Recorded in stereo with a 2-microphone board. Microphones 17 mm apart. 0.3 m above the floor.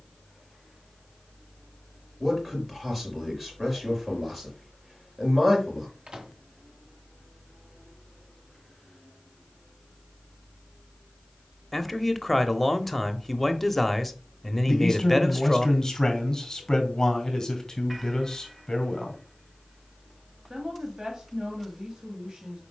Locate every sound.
2.2 s a man speaking: 20° right (ahead or behind), 5 m
6.1 s a microwave: 55° right (ahead or behind), 1.8 m
11.7 s a man speaking: 5° left (ahead or behind), 0.9 m
14.7 s a man speaking: 25° left (ahead or behind), 2.5 m
20.5 s a woman speaking: 50° right (ahead or behind), 2 m